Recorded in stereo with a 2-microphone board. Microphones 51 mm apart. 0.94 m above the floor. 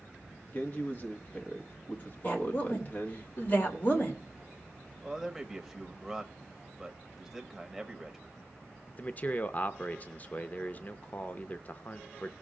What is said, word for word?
Genji was impaired, which was followed by ten... That woman! Well, there may be a few Marathi, but there's Limka in every regiment. The material operates in this way. There is no call either to hunt or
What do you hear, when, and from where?
0.5 s a man speaking: 40° left (ahead or behind), 1.4 m
2.2 s a woman speaking: 45° left (ahead or behind), 3 m
5.0 s a man speaking: centre (ahead or behind), 1.7 m
8.9 s a man speaking: 30° left (ahead or behind), 0.6 m